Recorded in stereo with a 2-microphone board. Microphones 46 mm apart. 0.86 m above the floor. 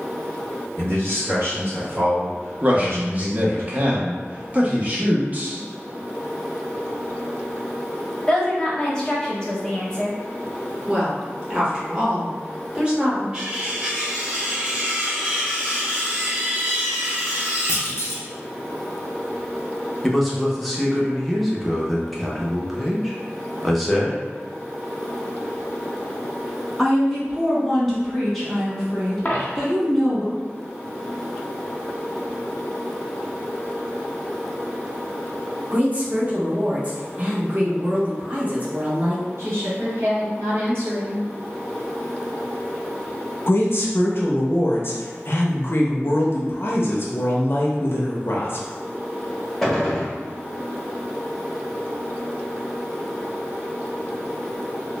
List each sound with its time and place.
0.8 s a man speaking: 55° right (ahead or behind), 1.4 m
2.6 s a man speaking: 30° right (ahead or behind), 0.6 m
8.3 s a woman speaking: 15° left (ahead or behind), 0.7 m
10.9 s a woman speaking: 20° right (ahead or behind), 1.0 m
13.3 s cutlery clinking: 25° right (ahead or behind), 1.0 m
17.7 s a clunk: 75° left (ahead or behind), 0.5 m
20.0 s a man speaking: 5° right (ahead or behind), 0.6 m
26.8 s a woman speaking: 5° right (ahead or behind), 1.1 m
29.2 s a dropped coin: 35° left (ahead or behind), 0.6 m
35.7 s a woman speaking: 35° right (ahead or behind), 0.7 m
39.4 s a woman speaking: 60° right (ahead or behind), 1.5 m
43.5 s a woman speaking: 50° left (ahead or behind), 0.6 m
49.6 s a gunshot: centre (ahead or behind), 0.8 m